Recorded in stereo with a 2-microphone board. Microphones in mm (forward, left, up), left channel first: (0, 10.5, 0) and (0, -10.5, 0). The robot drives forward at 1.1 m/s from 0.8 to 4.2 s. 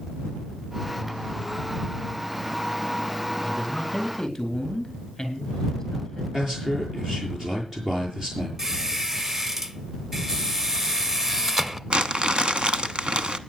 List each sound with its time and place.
3.4 s a man speaking: 15° left (ahead or behind), 4.5 m; by 6.2 s 10° left (ahead or behind), 5 m
6.3 s a man speaking: 20° right (ahead or behind), 8 m
8.6 s a squeak: 20° right (ahead or behind), 0.9 m
11.9 s crumpling: 50° right (ahead or behind), 1.0 m